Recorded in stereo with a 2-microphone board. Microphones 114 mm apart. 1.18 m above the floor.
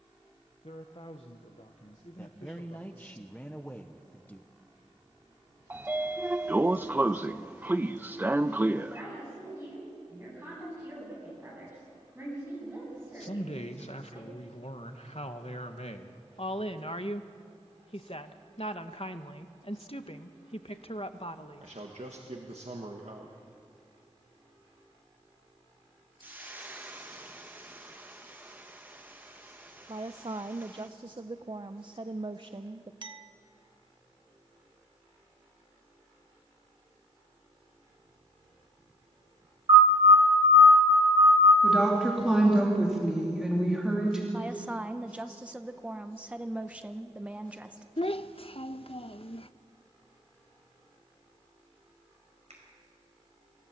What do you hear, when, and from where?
0.6 s a man speaking: 55° left (ahead or behind), 0.9 m
2.2 s a man speaking: 15° left (ahead or behind), 0.8 m
5.7 s a sliding door: 15° right (ahead or behind), 0.5 m
8.9 s a woman speaking: 20° right (ahead or behind), 9.5 m
13.2 s a man speaking: 65° left (ahead or behind), 1.3 m
16.4 s a woman speaking: 60° left (ahead or behind), 1.0 m
21.6 s a man speaking: 70° right (ahead or behind), 1.4 m
26.2 s frying: 15° right (ahead or behind), 1.1 m
29.9 s a woman speaking: 45° right (ahead or behind), 0.6 m
33.0 s a clink: 45° right (ahead or behind), 0.8 m
39.7 s a siren: 45° right (ahead or behind), 2.5 m; by 41.5 s 55° right (ahead or behind), 4 m
41.6 s a woman speaking: 5° right (ahead or behind), 3 m
44.3 s a woman speaking: 10° right (ahead or behind), 0.8 m
48.0 s a child speaking: 55° left (ahead or behind), 0.6 m
52.5 s a finger snap: 75° right (ahead or behind), 5 m